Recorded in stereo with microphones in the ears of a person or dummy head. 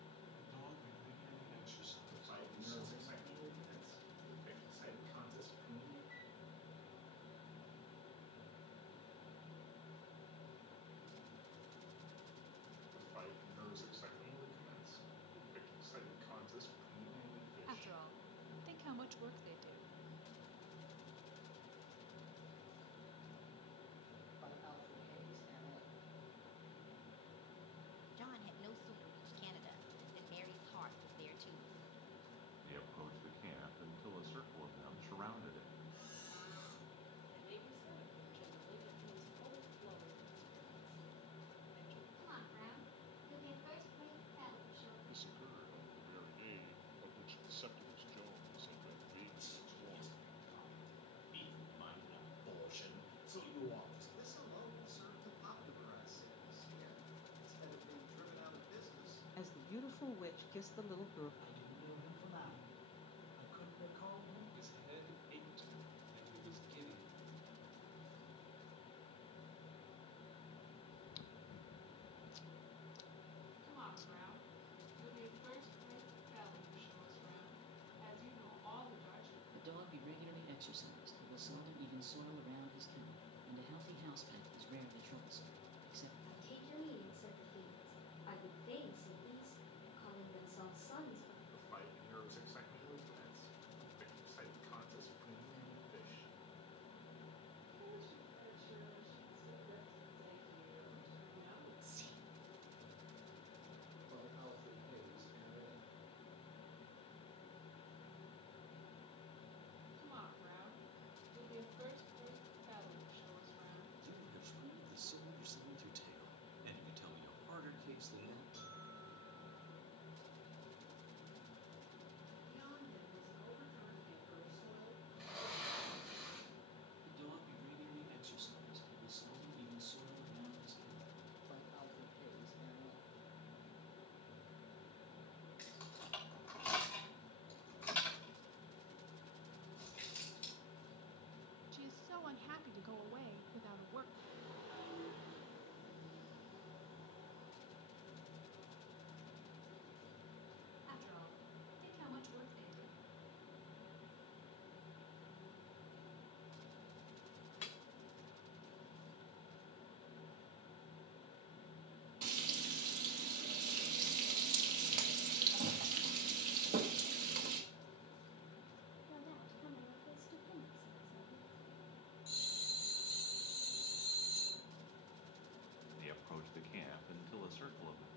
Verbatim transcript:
dog and making any exercise. Right, you know what's exciting? It's an exciting contest for me. The fight knows excitement will commence. An exciting contest for community fish. After all, think how much work they do. John had no sooner reached Canada than Mary's heart was there too. They approached the camp until a circle of them surrounded it. And Navy Senator generally that he was overflowing with spirits. Come on, Brown. You'll get first-rate fellowship. This occurred on the very day on which Septimus Jones had been vaguely torn from evil-minded abortion. So you want this alone will serve to popularize Sandy's skin instead of being driven out of business. As the beautiful witch kissed the little girl, I didn't know him from Adam. I couldn't recall him. His head ached and he was giddy. Come on, Brown. You'll be a first-rate fellow to show us round. As you know, all the Dutch... The dog be regularly exercised and will seldom even soil around his kennel, and a healthy house pet is rarely troublesome, except... I take your meaning, said the fiends. I would fain see these, calling themselves sons of... The fight and nervous excitement will commence. An exciting contest between man and fish. Coalition Archer, she's still representing you. Who knows? By Alfred Hayes, M A Come on, Brown. You'll be a first-rate fellow to show us round. You have screwed the soul of yourself with your tail. And if you tell me a harder case than that... Beyond him was an overturned acre of soil. The dog be regularly exercised and will seldom even soil around his kennel. By Alfred Hayes, M A She is so unhappy to go away without a work. After all, think how much work they do. Now that coming up is stupendous, Elizabeth. They approached the camp until a circle of them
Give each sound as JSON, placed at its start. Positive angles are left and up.
{"t": 0.4, "sound": "a man speaking", "side_deg": 15, "distance_m": 5.5}
{"t": 2.1, "sound": "a man speaking", "side_deg": -35, "distance_m": 7.0}
{"t": 6.1, "sound": "a flute", "side_deg": 55, "distance_m": 5.0}
{"t": 12.9, "sound": "a man speaking", "side_deg": -5, "distance_m": 5.0}
{"t": 17.7, "sound": "a woman speaking", "side_deg": -70, "distance_m": 0.7}
{"t": 24.4, "sound": "a man speaking", "side_deg": 5, "distance_m": 5.0}
{"t": 28.2, "sound": "a woman speaking", "side_deg": 60, "distance_m": 0.9}
{"t": 32.6, "sound": "a man speaking", "side_deg": -20, "distance_m": 1.0}
{"t": 35.9, "sound": "a squeak", "side_deg": 20, "distance_m": 1.5}
{"t": 37.3, "sound": "a woman speaking", "side_deg": 45, "distance_m": 4.0}
{"t": 42.2, "sound": "a woman speaking", "side_deg": -15, "distance_m": 7.0}
{"t": 45.1, "sound": "a man speaking", "side_deg": -25, "distance_m": 0.9}
{"t": 49.3, "sound": "a man speaking", "side_deg": 40, "distance_m": 2.5}
{"t": 54.2, "sound": "a man speaking", "side_deg": 70, "distance_m": 3.5}
{"t": 59.4, "sound": "a woman speaking", "side_deg": 10, "distance_m": 0.7}
{"t": 61.4, "sound": "a man speaking", "side_deg": 55, "distance_m": 3.0}
{"t": 64.5, "sound": "a man speaking", "side_deg": -30, "distance_m": 2.0}
{"t": 70.9, "sound": "chewing", "side_deg": 70, "distance_m": 0.5}
{"t": 73.6, "sound": "a woman speaking", "side_deg": -5, "distance_m": 7.5}
{"t": 79.5, "sound": "a man speaking", "side_deg": -50, "distance_m": 1.0}
{"t": 86.3, "sound": "a woman speaking", "side_deg": 30, "distance_m": 2.5}
{"t": 91.5, "sound": "a man speaking", "side_deg": 10, "distance_m": 2.5}
{"t": 97.6, "sound": "a woman speaking", "side_deg": -45, "distance_m": 2.5}
{"t": 101.8, "sound": "whispering", "side_deg": -50, "distance_m": 1.8}
{"t": 104.1, "sound": "a man speaking", "side_deg": -30, "distance_m": 3.0}
{"t": 110.0, "sound": "a woman speaking", "side_deg": -15, "distance_m": 4.0}
{"t": 114.0, "sound": "a man speaking", "side_deg": -85, "distance_m": 1.7}
{"t": 118.5, "sound": "a buzzer", "side_deg": -5, "distance_m": 8.5}
{"t": 122.5, "sound": "a woman speaking", "side_deg": -10, "distance_m": 8.5}
{"t": 125.1, "sound": "a sliding door", "side_deg": -5, "distance_m": 5.5}
{"t": 127.0, "sound": "a man speaking", "side_deg": -55, "distance_m": 3.0}
{"t": 131.5, "sound": "a man speaking", "side_deg": 60, "distance_m": 1.2}
{"t": 135.6, "sound": "keys jangling", "side_deg": 15, "distance_m": 3.0}
{"t": 141.7, "sound": "a woman speaking", "side_deg": -70, "distance_m": 0.7}
{"t": 144.1, "sound": "a whoosh", "side_deg": -25, "distance_m": 6.0}
{"t": 150.9, "sound": "a woman speaking", "side_deg": -85, "distance_m": 3.0}
{"t": 157.6, "sound": "dripping", "side_deg": 30, "distance_m": 0.5}
{"t": 162.2, "sound": "frying", "side_deg": -40, "distance_m": 1.7}
{"t": 169.1, "sound": "a woman speaking", "side_deg": 50, "distance_m": 1.4}
{"t": 172.3, "sound": "a bell", "side_deg": 45, "distance_m": 4.5}
{"t": 176.0, "sound": "a man speaking", "side_deg": 40, "distance_m": 1.1}